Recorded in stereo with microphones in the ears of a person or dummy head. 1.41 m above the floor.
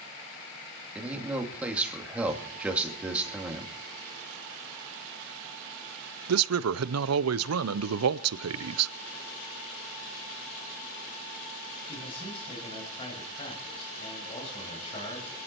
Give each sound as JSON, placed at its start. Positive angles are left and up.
{"t": 0.9, "sound": "a man speaking", "side_deg": -10, "distance_m": 2.5}
{"t": 6.3, "sound": "a man speaking", "side_deg": -80, "distance_m": 0.7}
{"t": 11.9, "sound": "a man speaking", "side_deg": 30, "distance_m": 7.0}